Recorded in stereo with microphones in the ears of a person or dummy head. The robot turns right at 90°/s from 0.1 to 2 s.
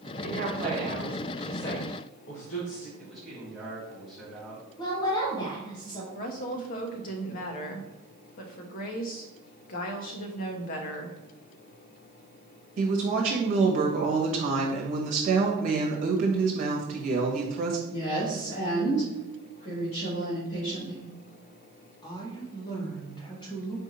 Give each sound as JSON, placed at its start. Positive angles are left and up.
{"t": 0.2, "sound": "a woman speaking", "azimuth_deg": -80, "distance_m": 1.2}
{"t": 3.0, "sound": "a man speaking", "side_deg": 5, "distance_m": 1.7}
{"t": 4.8, "sound": "a woman speaking", "side_deg": 30, "distance_m": 1.0}
{"t": 6.1, "sound": "a woman speaking", "side_deg": 55, "distance_m": 0.7}
{"t": 12.8, "sound": "a woman speaking", "side_deg": -50, "distance_m": 1.2}
{"t": 17.9, "sound": "a woman speaking", "side_deg": 55, "distance_m": 2.0}
{"t": 22.0, "sound": "a woman speaking", "side_deg": 30, "distance_m": 1.2}